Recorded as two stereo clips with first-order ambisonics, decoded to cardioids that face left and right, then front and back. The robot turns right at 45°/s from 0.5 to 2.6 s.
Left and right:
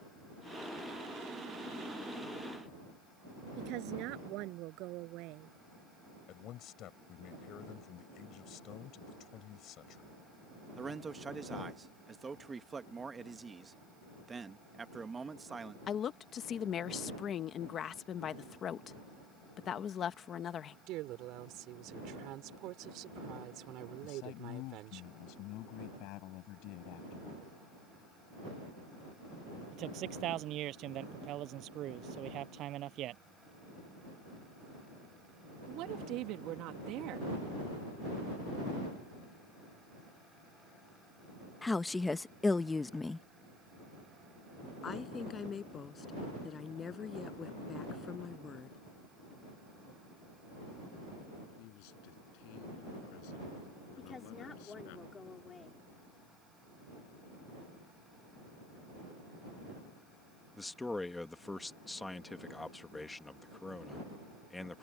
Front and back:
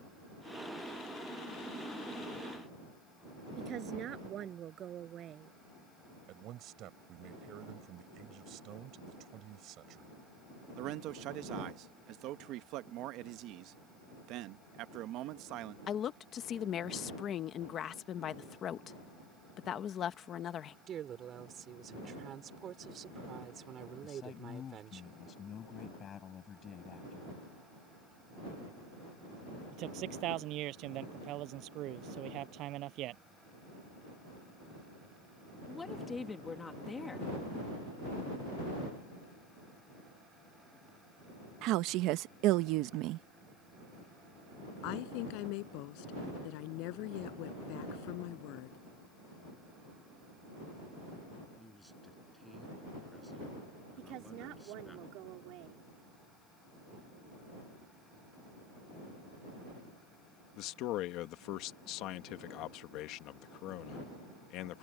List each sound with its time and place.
3.6 s a woman speaking: 125° right
6.3 s a man speaking: 135° left
10.8 s a man speaking: 160° right
15.9 s a woman speaking: 45° left
20.9 s a woman speaking: 125° right
24.0 s a man speaking: 60° left
29.7 s a man speaking: 135° right
35.7 s a woman speaking: 75° right
41.6 s a woman speaking: 170° left
44.8 s a woman speaking: 20° left
51.6 s a man speaking: 90° left
54.0 s a woman speaking: 160° left
60.5 s a man speaking: 10° left